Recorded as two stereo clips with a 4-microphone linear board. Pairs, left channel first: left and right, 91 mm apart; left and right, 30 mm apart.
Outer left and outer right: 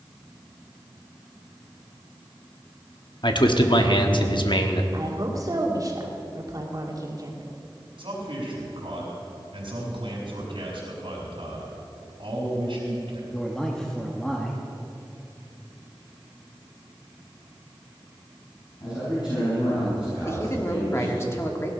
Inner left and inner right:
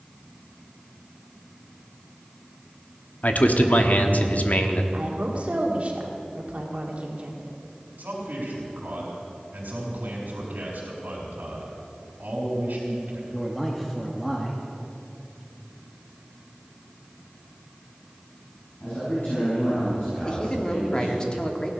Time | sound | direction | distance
3.2 | a man speaking | 55° left (ahead or behind) | 1.1 m
4.9 | a woman speaking | 45° right (ahead or behind) | 2 m
8.0 | a man speaking | 65° right (ahead or behind) | 4.5 m
13.3 | a man speaking | 5° left (ahead or behind) | 1.2 m
18.8 | a man speaking | 55° left (ahead or behind) | 6 m
20.2 | a man speaking | 30° left (ahead or behind) | 1.6 m